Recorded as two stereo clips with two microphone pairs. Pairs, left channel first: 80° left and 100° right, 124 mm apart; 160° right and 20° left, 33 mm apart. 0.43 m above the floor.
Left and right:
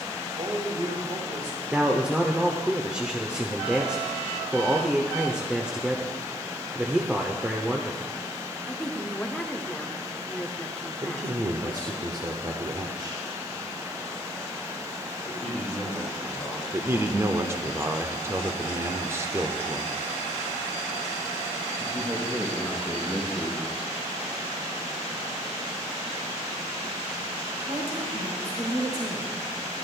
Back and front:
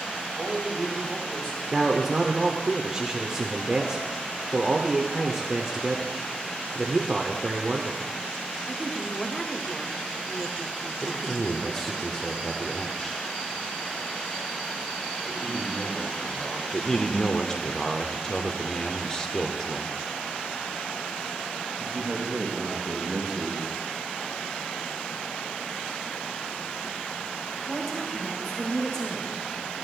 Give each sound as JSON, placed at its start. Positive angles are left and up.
{"t": 0.4, "sound": "a man speaking", "azimuth_deg": -95, "distance_m": 2.5}
{"t": 1.7, "sound": "a man speaking", "azimuth_deg": -30, "distance_m": 0.8}
{"t": 8.7, "sound": "a woman speaking", "azimuth_deg": 140, "distance_m": 0.8}
{"t": 11.0, "sound": "a man speaking", "azimuth_deg": -100, "distance_m": 0.9}
{"t": 15.3, "sound": "a man speaking", "azimuth_deg": 165, "distance_m": 5.0}
{"t": 16.7, "sound": "a man speaking", "azimuth_deg": -130, "distance_m": 0.8}
{"t": 21.8, "sound": "a man speaking", "azimuth_deg": -50, "distance_m": 3.0}
{"t": 27.7, "sound": "a woman speaking", "azimuth_deg": -85, "distance_m": 1.7}